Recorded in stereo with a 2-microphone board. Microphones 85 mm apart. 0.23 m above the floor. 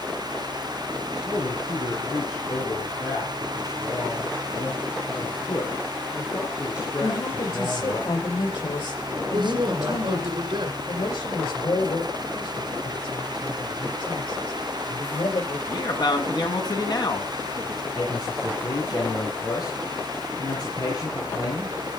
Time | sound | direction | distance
1.1 | a man speaking | 45° left (ahead or behind) | 3.5 m
7.0 | a woman speaking | 70° left (ahead or behind) | 9.5 m
9.3 | a woman speaking | 60° right (ahead or behind) | 2.5 m
10.9 | a man speaking | 70° left (ahead or behind) | 9.5 m
15.7 | a man speaking | 55° left (ahead or behind) | 2.5 m
17.9 | a man speaking | 55° left (ahead or behind) | 5 m